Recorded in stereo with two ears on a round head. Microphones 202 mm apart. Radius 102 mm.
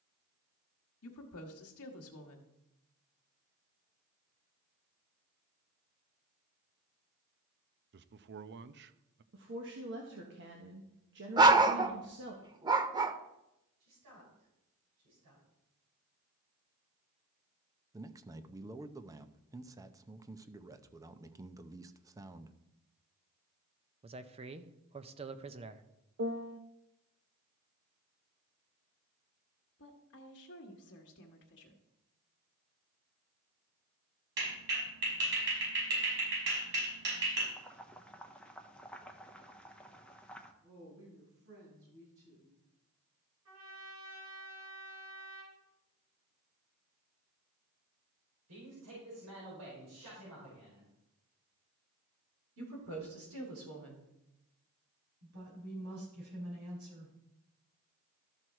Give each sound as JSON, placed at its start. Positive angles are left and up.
{"t": 1.0, "sound": "a woman speaking", "side_deg": 75, "distance_m": 1.6}
{"t": 7.9, "sound": "a man speaking", "side_deg": -50, "distance_m": 0.6}
{"t": 9.3, "sound": "a woman speaking", "side_deg": -55, "distance_m": 1.3}
{"t": 11.4, "sound": "a dog barking", "side_deg": -20, "distance_m": 0.6}
{"t": 13.8, "sound": "a woman speaking", "side_deg": -85, "distance_m": 6.0}
{"t": 17.9, "sound": "a man speaking", "side_deg": -15, "distance_m": 0.7}
{"t": 24.0, "sound": "a man speaking", "side_deg": -25, "distance_m": 0.7}
{"t": 26.2, "sound": "a piano", "side_deg": -55, "distance_m": 0.7}
{"t": 29.8, "sound": "a woman speaking", "side_deg": 55, "distance_m": 1.4}
{"t": 34.4, "sound": "a clap", "side_deg": -55, "distance_m": 6.0}
{"t": 37.6, "sound": "boiling", "side_deg": 5, "distance_m": 0.8}
{"t": 40.6, "sound": "a woman speaking", "side_deg": -60, "distance_m": 6.5}
{"t": 43.5, "sound": "a trumpet", "side_deg": -70, "distance_m": 5.0}
{"t": 48.5, "sound": "a man speaking", "side_deg": -80, "distance_m": 4.5}
{"t": 52.6, "sound": "a woman speaking", "side_deg": -75, "distance_m": 3.5}
{"t": 55.2, "sound": "a woman speaking", "side_deg": -80, "distance_m": 6.0}